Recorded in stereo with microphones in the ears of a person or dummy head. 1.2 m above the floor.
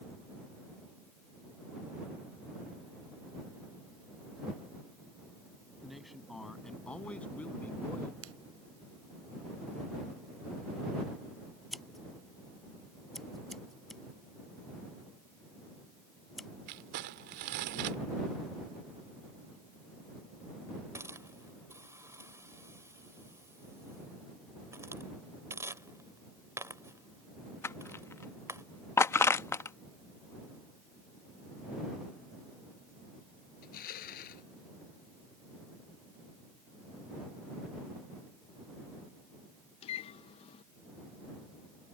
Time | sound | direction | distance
5.8 | a man speaking | 5° right (ahead or behind) | ?
8.2 | a finger snap | 70° right (ahead or behind) | ?
11.7 | scissors | centre (ahead or behind) | ?
16.7 | crumpling | 50° right (ahead or behind) | ?
20.9 | a hiss | 10° right (ahead or behind) | ?
27.6 | crushing | 5° left (ahead or behind) | ?
33.6 | crushing | 55° left (ahead or behind) | ?
39.8 | a microwave | 40° left (ahead or behind) | ?